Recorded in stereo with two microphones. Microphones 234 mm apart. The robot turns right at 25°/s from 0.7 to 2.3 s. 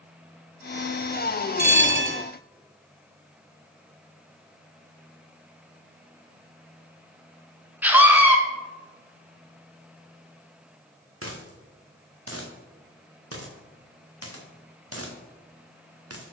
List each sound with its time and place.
1.6 s a bell: 45° right (ahead or behind), 0.6 m; by 2.2 s 60° right (ahead or behind), 0.6 m
7.8 s a scream: 5° right (ahead or behind), 1.3 m
11.2 s a dropped coin: 80° right, 2 m